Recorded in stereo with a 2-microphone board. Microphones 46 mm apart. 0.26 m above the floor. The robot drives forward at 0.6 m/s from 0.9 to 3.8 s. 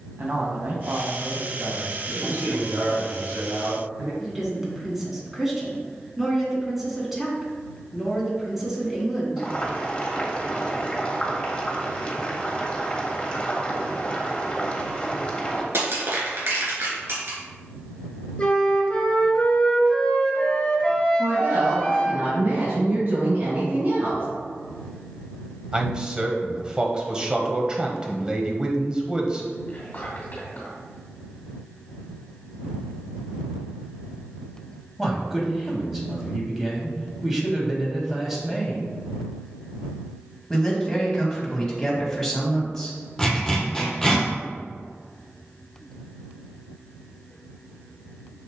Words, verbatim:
And all night father heard together. It became dark and he set out. It isn't the Princess of Christian, nor yet the Princess of Tap, nor the Princess of England. Well, I cannot imagine you're doing anything else. I'm certain the fox was shot or trapped in Lady Wythen's woods. Why, good heavens, Mother, he began. We should have been in it last May. We lived very comfortably together for some months.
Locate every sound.
0.2 s a man speaking: 50° right (ahead or behind), 1.5 m; by 3.1 s 30° right (ahead or behind), 2 m
2.1 s a man speaking: 55° right (ahead or behind), 3 m; by 4.1 s 45° right (ahead or behind), 3.5 m
4.2 s a woman speaking: 5° right (ahead or behind), 2.5 m
9.4 s boiling: 20° left (ahead or behind), 1.5 m
15.7 s crushing: 65° right (ahead or behind), 2.5 m
18.4 s a flute: 25° left (ahead or behind), 1.8 m
21.2 s a woman speaking: 50° right (ahead or behind), 2.5 m
25.7 s a man speaking: 20° right (ahead or behind), 1.1 m
29.7 s whispering: 45° left (ahead or behind), 2 m
35.0 s a man speaking: 5° right (ahead or behind), 1.7 m
40.5 s a man speaking: 10° left (ahead or behind), 2 m
43.2 s a zipper: 10° left (ahead or behind), 2 m